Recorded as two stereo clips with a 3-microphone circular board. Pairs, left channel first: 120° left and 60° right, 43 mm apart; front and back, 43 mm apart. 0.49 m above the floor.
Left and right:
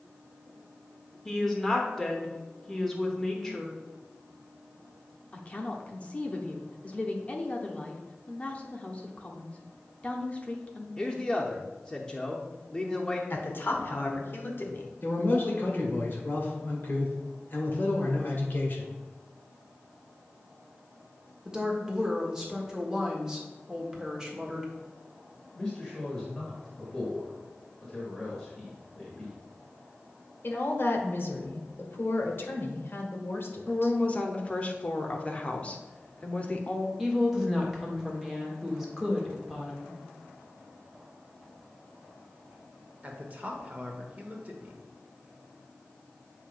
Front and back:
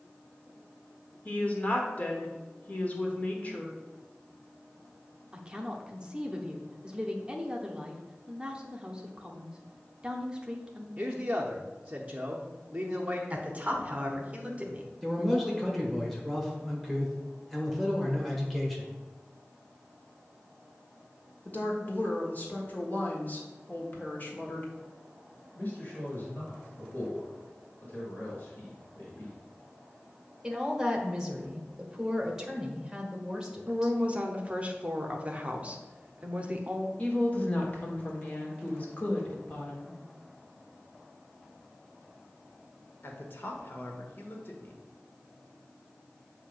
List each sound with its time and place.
1.2 s a woman speaking: 40° left, 1.0 m
5.3 s a woman speaking: 130° left, 0.8 m
11.0 s a man speaking: 175° right, 0.7 m
13.3 s a man speaking: 130° left, 1.2 m
15.0 s a man speaking: 85° left, 1.4 m
21.4 s a woman speaking: 5° left, 1.4 m
25.6 s a man speaking: 40° left, 1.7 m
30.4 s a woman speaking: 105° left, 1.2 m
33.7 s a woman speaking: 150° left, 0.8 m
37.0 s a woman speaking: 20° left, 1.5 m
43.0 s a man speaking: 15° right, 1.3 m